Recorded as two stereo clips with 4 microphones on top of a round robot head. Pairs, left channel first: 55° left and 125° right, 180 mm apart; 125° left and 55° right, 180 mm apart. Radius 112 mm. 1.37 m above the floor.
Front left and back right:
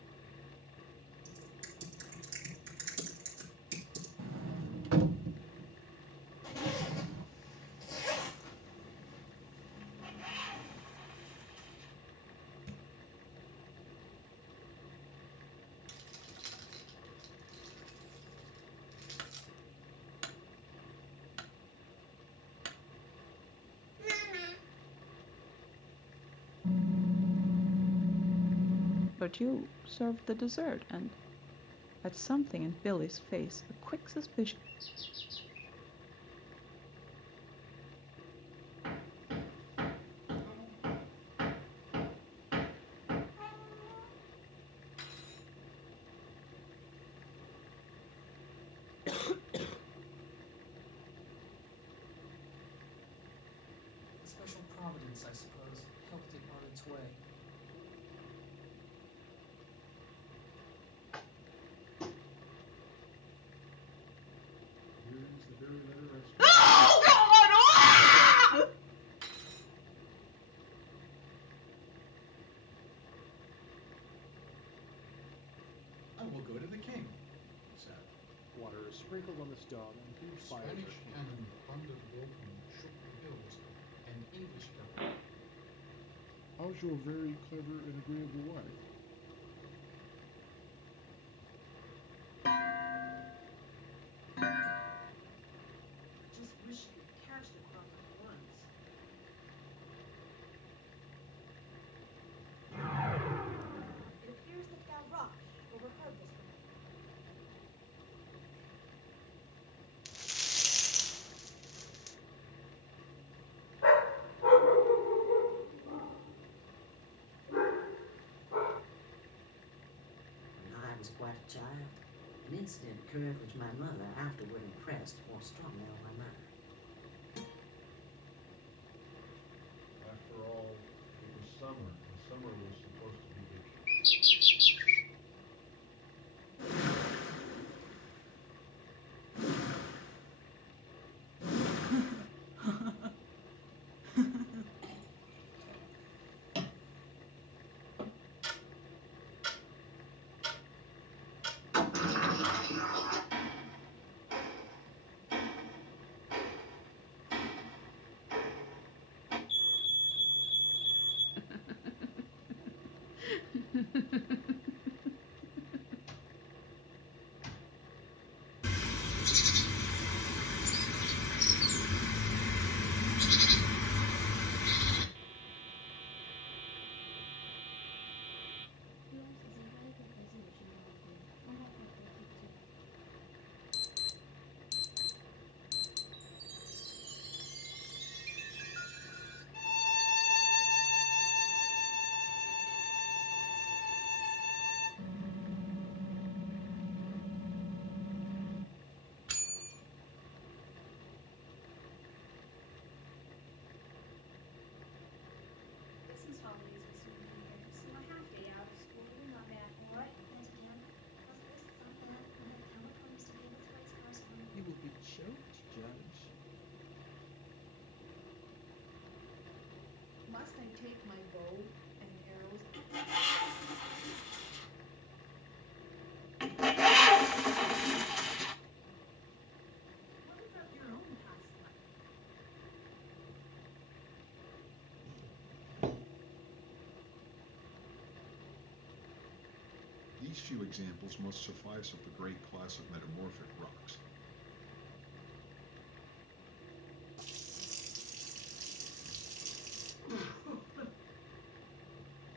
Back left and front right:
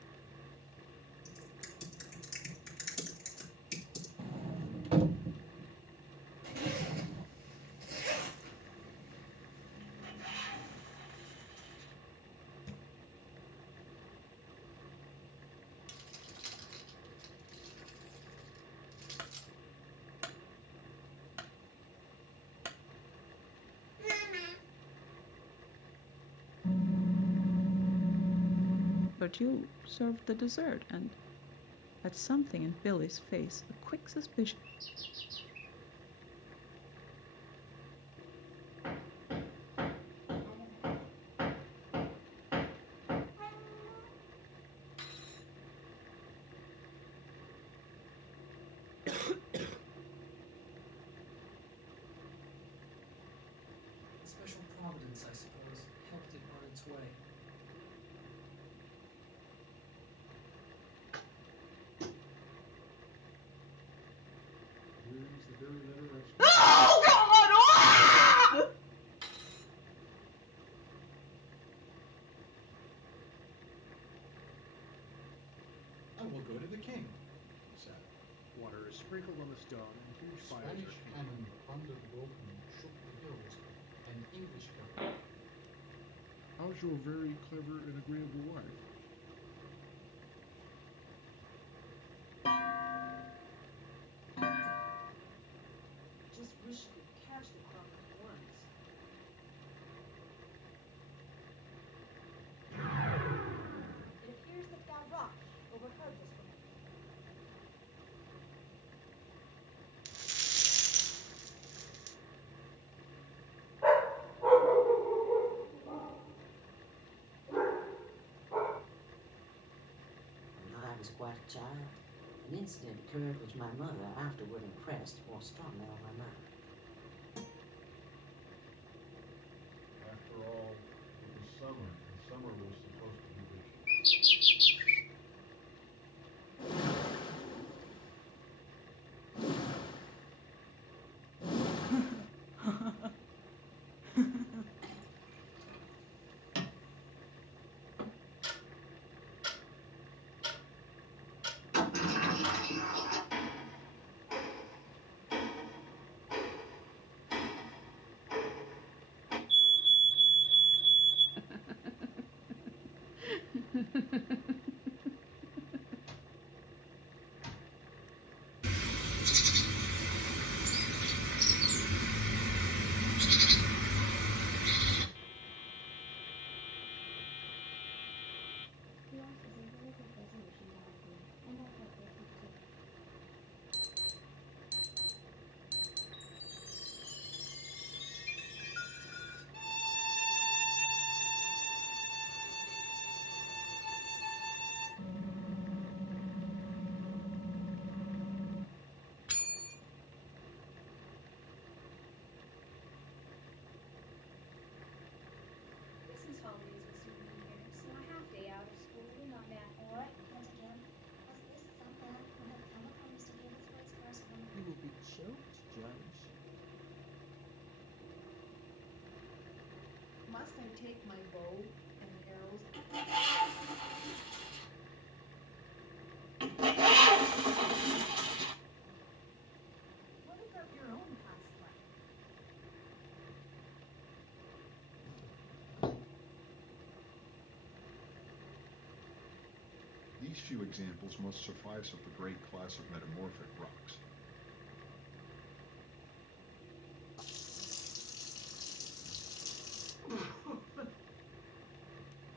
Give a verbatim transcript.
But you served the dessert, and at something in Billy's face, a quick suspicion. Special providence, I suppose, helped it on its way. Here's the very letter I've stuck. Oh God! I will go to the king, he said. Water is sprinkled on the stone, and huge fires are Spanish kindled. cannon thundered welcome, shook the hills, and English cavalry. How's your very clever and agreeable wife? Just wish she could catch the crockers once. It appears that Galroch overheard this remark. When I was quite a child, an incident occurred which my mother afterward impressed more strongly on my mind. After all, it was summer, and summer was supposed to be vacation. Christmas holidays will soon be here, so a half day out of school will not matter. Or, yet again, was this some man who had come upon Mister Gilverthwaite's correspondence? You will be choked, Judge. Must I take my bow and arrows? What about your own pastime? These few examples must suffice of the great class of metamorphic rocks.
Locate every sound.
1.2 s typing on a keyboard: 145° right, 3 m
4.2 s a sliding door: 115° right, 0.7 m
6.4 s a zipper: 15° right, 2.5 m
9.8 s a bird: 40° right, 1.7 m
12.7 s a thud: 165° right, 4 m
15.9 s keys jangling: 100° right, 1.8 m
19.2 s a clunk: 130° right, 1.2 m
24.0 s a child speaking: 95° right, 1.6 m
26.6 s typing on a keyboard: 175° right, 2.5 m
29.2 s a woman speaking: 140° left, 0.5 m
34.6 s a bird: 10° right, 1.8 m
38.8 s hammering: 130° right, 2 m
43.4 s a cat meowing: 35° right, 2.5 m
45.0 s cutlery clinking: 5° left, 4.5 m
49.1 s a cough: 5° right, 0.7 m
54.2 s a man speaking: 10° right, 3.5 m
61.1 s tapping: 30° right, 0.5 m
65.0 s a man speaking: 35° left, 3 m
66.4 s a scream: 50° left, 0.8 m
69.2 s cutlery clinking: 120° right, 3 m
76.2 s a man speaking: 110° right, 2.5 m
78.6 s a man speaking: 120° left, 0.6 m
80.4 s a man speaking: 10° left, 4.5 m
85.0 s a pop: 125° right, 1.0 m
86.6 s a man speaking: 110° left, 0.5 m
92.5 s a clunk: 75° left, 0.6 m
96.2 s a woman speaking: 10° left, 4.5 m
102.7 s a whoosh: 50° right, 1.2 m
104.2 s a woman speaking: 170° right, 2 m
110.0 s a rattle: 35° right, 0.7 m
113.8 s a dog barking: 30° left, 2 m
120.5 s a woman speaking: 10° left, 5 m
127.4 s a guitar: 20° left, 2.5 m
130.0 s a man speaking: straight ahead, 4.5 m
133.9 s a bird: 65° left, 1.1 m
136.6 s a whoosh: 65° left, 0.5 m
141.9 s laughter: 135° right, 1.4 m
144.8 s a clink: 65° right, 1.9 m
148.4 s ticking: 120° right, 3.5 m
151.7 s a sliding door: 105° right, 2.5 m
153.3 s ticking: 145° right, 2.5 m
159.5 s a fire alarm: straight ahead, 3.5 m
161.4 s laughter: 30° left, 0.6 m
166.1 s an alarm clock: 5° left, 5.5 m
168.6 s a bird: 20° right, 2.5 m
175.2 s a buzzer: straight behind, 0.7 m
179.1 s a woman speaking: 35° left, 4 m
183.7 s an alarm: 25° left, 0.9 m
186.1 s a chime: 155° right, 3 m
189.5 s a violin: 10° left, 3.5 m
195.0 s typing on a keyboard: 165° right, 3.5 m
199.3 s a bell: 135° right, 4 m
206.1 s a woman speaking: 30° left, 5.5 m
209.8 s a woman speaking: 5° left, 6 m
214.5 s a woman speaking: 20° left, 0.9 m
220.3 s a woman speaking: 170° right, 3 m
222.7 s a bird: 5° left, 4 m
226.4 s a bird: 40° right, 0.6 m
230.2 s a woman speaking: 20° left, 5.5 m
235.1 s a doorbell: 170° right, 0.6 m
240.2 s a man speaking: 135° right, 1.3 m
247.2 s a running tap: 170° right, 0.7 m
250.0 s a giggle: 25° left, 5.5 m